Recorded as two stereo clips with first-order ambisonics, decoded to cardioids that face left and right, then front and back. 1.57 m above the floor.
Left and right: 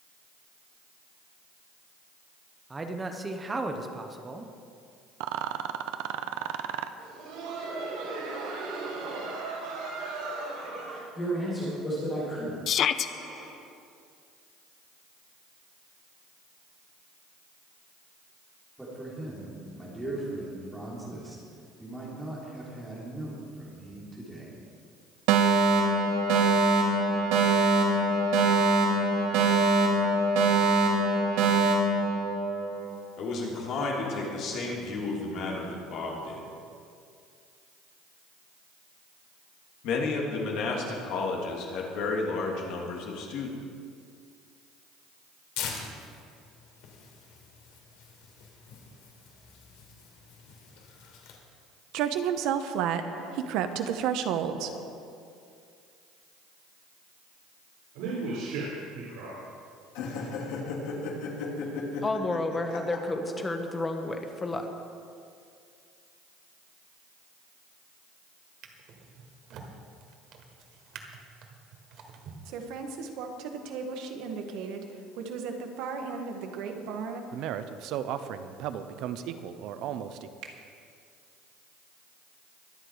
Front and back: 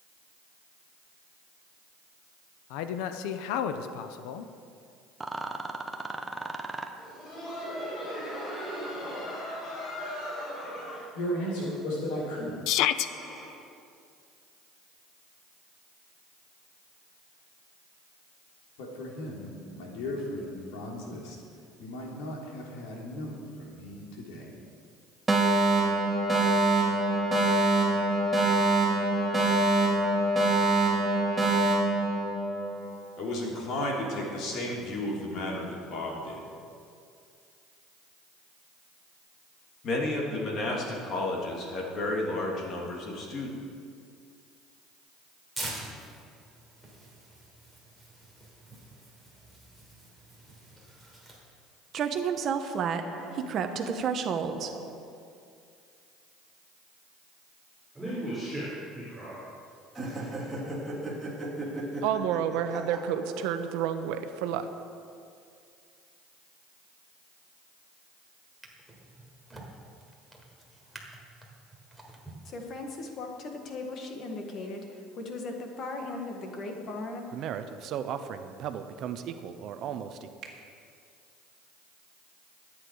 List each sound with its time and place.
2.7 s a man speaking: 10° right, 0.8 m
5.2 s a rattle: 100° right, 0.7 m
7.0 s laughter: 60° right, 7 m
11.2 s a man speaking: 20° left, 4.5 m
12.7 s a shout: 35° left, 0.6 m
18.8 s a man speaking: 5° right, 3.5 m
25.3 s a fire alarm: 95° right, 4.5 m
33.2 s a man speaking: 45° left, 3.5 m
39.8 s a man speaking: 55° left, 2.5 m
45.6 s tearing paper: 85° left, 2.5 m
51.9 s a woman speaking: 125° right, 0.9 m
58.0 s a man speaking: 95° right, 5.5 m
60.0 s laughter: 95° left, 3.5 m
62.0 s a woman speaking: 165° left, 1.0 m
68.6 s a drawer: 90° right, 1.6 m
72.5 s a woman speaking: 55° right, 1.7 m
77.3 s a man speaking: 130° right, 0.8 m
80.4 s a finger snap: 125° right, 1.9 m